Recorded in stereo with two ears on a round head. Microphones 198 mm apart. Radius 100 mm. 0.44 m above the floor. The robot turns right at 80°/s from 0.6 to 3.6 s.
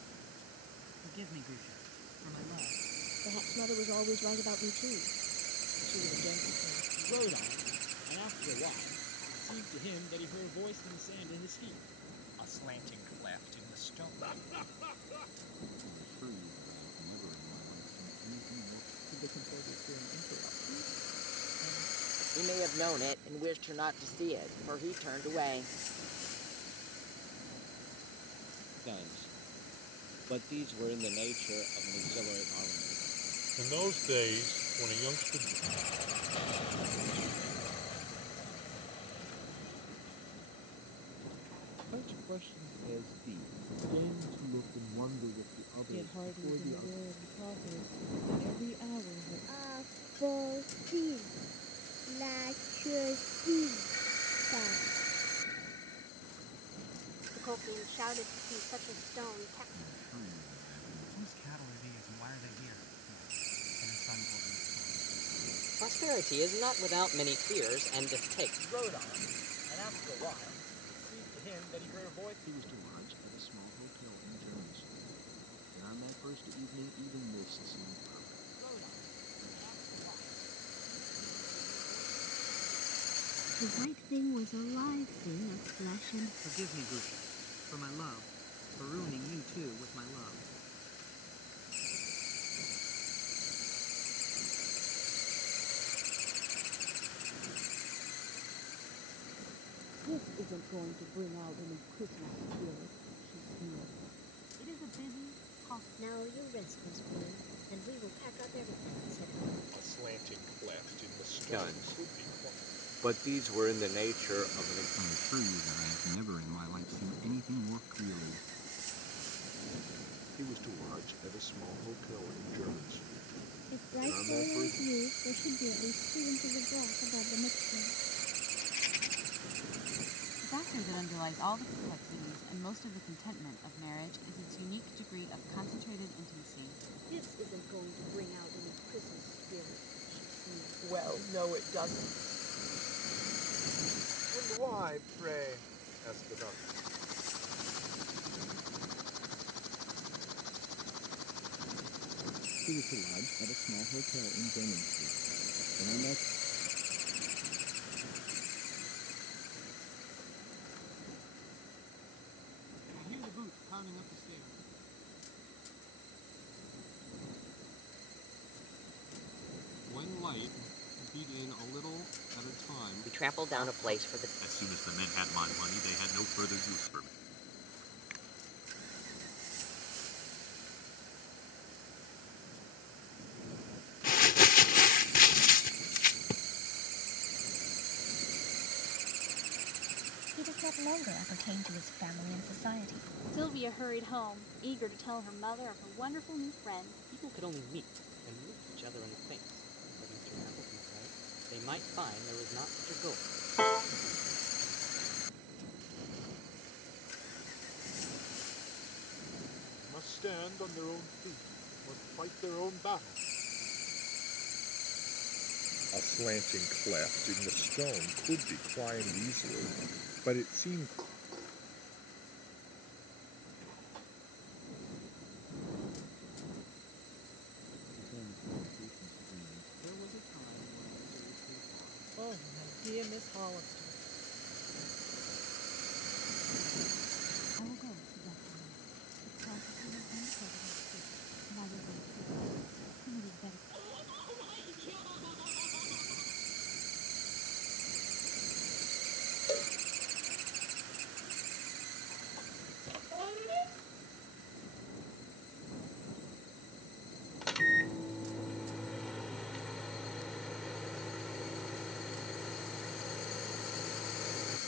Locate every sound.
1.0 s a man speaking: 165° right; by 2.8 s 20° right
3.2 s a woman speaking: 25° right (ahead or behind); by 6.9 s 55° right (ahead or behind)
7.0 s a man speaking: 55° left (ahead or behind)
12.4 s a man speaking: 60° left (ahead or behind)
14.2 s laughter: 40° left (ahead or behind)
15.8 s a man speaking: 75° right (ahead or behind)
19.1 s a man speaking: 55° left (ahead or behind)
22.4 s a woman speaking: 20° right (ahead or behind)
28.9 s a man speaking: 30° right (ahead or behind)
33.6 s a man speaking: 25° right (ahead or behind)
35.6 s an explosion: 25° left (ahead or behind)
41.9 s a man speaking: 35° right (ahead or behind)
43.8 s a man speaking: 80° right
45.9 s a woman speaking: 10° left (ahead or behind)
49.5 s singing: 10° right (ahead or behind)
53.9 s an alarm: 15° left (ahead or behind)
57.3 s a woman speaking: 15° right (ahead or behind)
59.7 s a man speaking: 65° right (ahead or behind)
61.1 s a man speaking: 70° left (ahead or behind)
65.8 s a man speaking: 20° right (ahead or behind)
68.6 s a man speaking: 10° left (ahead or behind)
72.5 s a man speaking: 80° right
78.5 s a man speaking: 80° left
83.6 s a woman speaking: 40° left (ahead or behind)
86.4 s a man speaking: 5° left (ahead or behind)
100.1 s a woman speaking: 25° right (ahead or behind)
104.6 s a woman speaking: 10° left (ahead or behind)
106.0 s a woman speaking: 40° left (ahead or behind)
109.7 s a man speaking: 35° right (ahead or behind)
111.5 s a man speaking: 10° right (ahead or behind)
115.0 s a man speaking: 75° right (ahead or behind)
120.4 s a man speaking: 15° right (ahead or behind)
123.7 s a woman speaking: 50° left (ahead or behind)
128.6 s a rattle: 75° left (ahead or behind)
130.4 s a woman speaking: 15° left (ahead or behind)
137.1 s a woman speaking: 45° right (ahead or behind)
140.8 s a woman speaking: 20° right (ahead or behind)
144.3 s a man speaking: 15° right (ahead or behind)
146.7 s typing on a keyboard: 75° left (ahead or behind)
152.7 s a man speaking: 35° left (ahead or behind)
162.9 s a man speaking: 20° right (ahead or behind)
169.9 s a man speaking: 20° left (ahead or behind)
173.1 s a man speaking: 5° right (ahead or behind)
174.4 s a man speaking: 70° left (ahead or behind)
178.1 s a finger snap: 5° right (ahead or behind)
184.0 s crumpling: 35° left (ahead or behind)
190.4 s a woman speaking: 40° right (ahead or behind)
193.3 s a woman speaking: 20° left (ahead or behind)
197.1 s a man speaking: 25° right (ahead or behind)
203.6 s a piano: 5° left (ahead or behind)
209.8 s a man speaking: 25° left (ahead or behind)
215.9 s a man speaking: 10° left (ahead or behind)
221.0 s dishes clattering: 15° right (ahead or behind)
228.0 s a man speaking: 15° left (ahead or behind)
229.8 s a woman speaking: 60° left (ahead or behind)
232.2 s a woman speaking: 30° right (ahead or behind)
237.6 s a woman speaking: 30° left (ahead or behind)
243.7 s laughter: 25° right (ahead or behind)
249.5 s a cowbell: 20° left (ahead or behind)
252.8 s a squeak: 25° right (ahead or behind)
257.4 s a microwave: centre (ahead or behind)